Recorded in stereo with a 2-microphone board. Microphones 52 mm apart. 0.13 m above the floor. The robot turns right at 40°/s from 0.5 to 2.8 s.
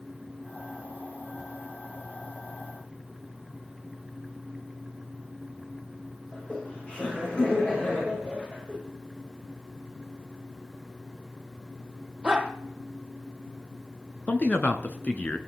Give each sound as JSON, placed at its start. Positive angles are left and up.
{"t": 6.3, "sound": "laughter", "side_deg": 30, "distance_m": 8.0}
{"t": 12.2, "sound": "a dog barking", "side_deg": -15, "distance_m": 1.8}
{"t": 14.3, "sound": "a man speaking", "side_deg": 30, "distance_m": 1.2}